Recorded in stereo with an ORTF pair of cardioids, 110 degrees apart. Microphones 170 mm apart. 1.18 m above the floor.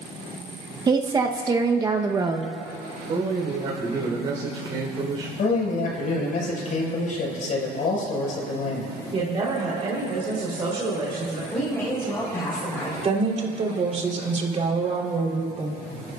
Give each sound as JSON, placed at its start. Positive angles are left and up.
{"t": 0.9, "sound": "a woman speaking", "azimuth_deg": -25, "distance_m": 0.8}
{"t": 3.1, "sound": "a man speaking", "azimuth_deg": -45, "distance_m": 4.0}
{"t": 5.4, "sound": "a man speaking", "azimuth_deg": 50, "distance_m": 4.5}
{"t": 9.1, "sound": "a woman speaking", "azimuth_deg": -35, "distance_m": 3.0}
{"t": 11.5, "sound": "a woman speaking", "azimuth_deg": 15, "distance_m": 3.5}
{"t": 13.0, "sound": "a woman speaking", "azimuth_deg": -40, "distance_m": 3.0}